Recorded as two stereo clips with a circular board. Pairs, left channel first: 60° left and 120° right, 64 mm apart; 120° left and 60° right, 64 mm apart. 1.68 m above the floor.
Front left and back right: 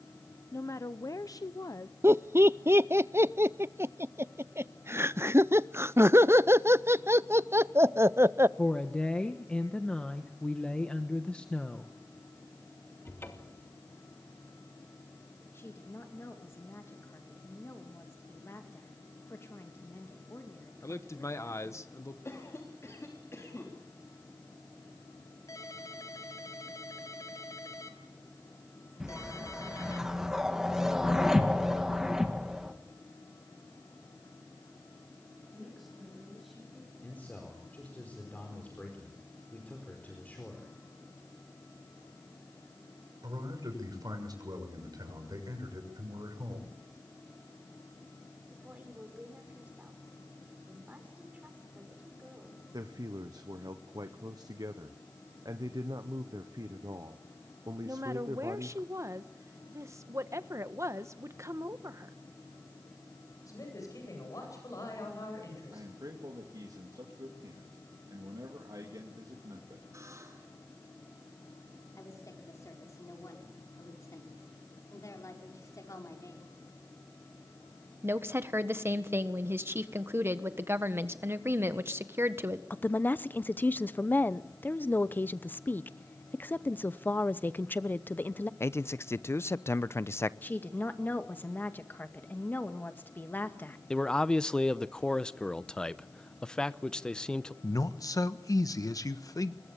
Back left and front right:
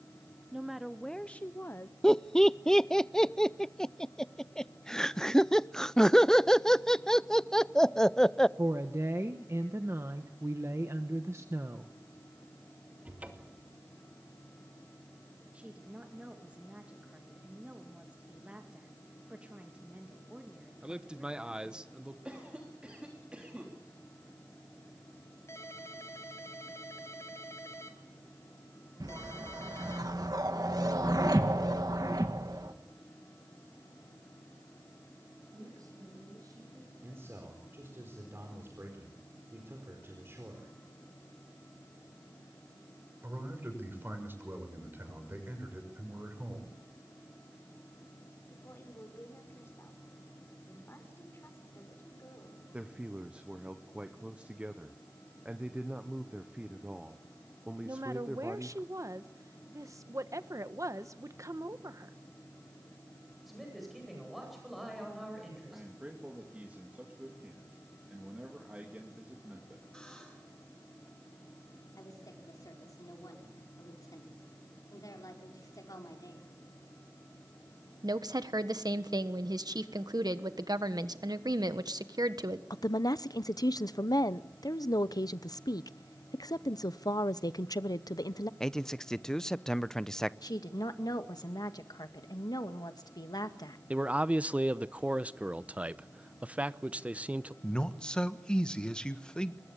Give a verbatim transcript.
No matter where she was. For a day and a night we lay under the snow. She did not know it was a magic carpet, and no one was to be laughed at for trying to mend an ordinary. I lifted my eyes and looked. Arrived at the finest dwelling in the town, they entered it and were at home. Before he will bring up himself, we must entrust the little girl. Their feelers were held quite close together, and they did not move their feet at all. Only no matter their where body... she was, this, whatever it was, would come over her. Smith is keeping a watchful eye on our interests. I am grateful that he is in touch with me, and whenever I again visit Memphis. I was sick of the circus and no one of the attendants, and they're likely to stick all my days. Noakes had heard the same thing when his chief concluded with the government an agreement which secured to it of the monastic institutions for men. There is no occasion to speak, except insofar as they contributed to the intellect. eighteen sixty-two, September twenty-second. She did not know it was a magic carpet, and no one wants to be laughed at. They were obviously of the chorus girl type, a fact which they seemed to... Not so easy as you think.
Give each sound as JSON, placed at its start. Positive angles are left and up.
{"t": 0.5, "sound": "a woman speaking", "azimuth_deg": 20, "distance_m": 0.9}
{"t": 2.0, "sound": "laughter", "azimuth_deg": -160, "distance_m": 0.6}
{"t": 8.6, "sound": "a woman speaking", "azimuth_deg": -15, "distance_m": 1.3}
{"t": 13.1, "sound": "a cupboard door", "azimuth_deg": 5, "distance_m": 2.5}
{"t": 15.5, "sound": "a woman speaking", "azimuth_deg": 10, "distance_m": 3.0}
{"t": 20.8, "sound": "a man speaking", "azimuth_deg": 15, "distance_m": 1.4}
{"t": 22.2, "sound": "a cough", "azimuth_deg": 15, "distance_m": 4.0}
{"t": 25.5, "sound": "a ringtone", "azimuth_deg": 80, "distance_m": 3.0}
{"t": 29.0, "sound": "a whoosh", "azimuth_deg": -40, "distance_m": 2.0}
{"t": 35.5, "sound": "a woman speaking", "azimuth_deg": -30, "distance_m": 9.0}
{"t": 37.0, "sound": "a man speaking", "azimuth_deg": -5, "distance_m": 4.5}
{"t": 43.2, "sound": "a man speaking", "azimuth_deg": -120, "distance_m": 6.5}
{"t": 48.5, "sound": "a woman speaking", "azimuth_deg": 175, "distance_m": 5.5}
{"t": 52.7, "sound": "a man speaking", "azimuth_deg": -130, "distance_m": 1.2}
{"t": 57.9, "sound": "a woman speaking", "azimuth_deg": -90, "distance_m": 1.1}
{"t": 63.5, "sound": "a man speaking", "azimuth_deg": 30, "distance_m": 9.0}
{"t": 65.7, "sound": "a man speaking", "azimuth_deg": -130, "distance_m": 3.0}
{"t": 69.9, "sound": "a buzzer", "azimuth_deg": -165, "distance_m": 9.0}
{"t": 72.0, "sound": "a woman speaking", "azimuth_deg": 90, "distance_m": 5.5}
{"t": 78.0, "sound": "a woman speaking", "azimuth_deg": -70, "distance_m": 1.4}
{"t": 82.7, "sound": "a woman speaking", "azimuth_deg": 115, "distance_m": 0.8}
{"t": 88.6, "sound": "a man speaking", "azimuth_deg": 45, "distance_m": 0.6}
{"t": 90.4, "sound": "a woman speaking", "azimuth_deg": 120, "distance_m": 1.9}
{"t": 93.9, "sound": "a man speaking", "azimuth_deg": -5, "distance_m": 0.7}
{"t": 97.6, "sound": "a man speaking", "azimuth_deg": 45, "distance_m": 1.3}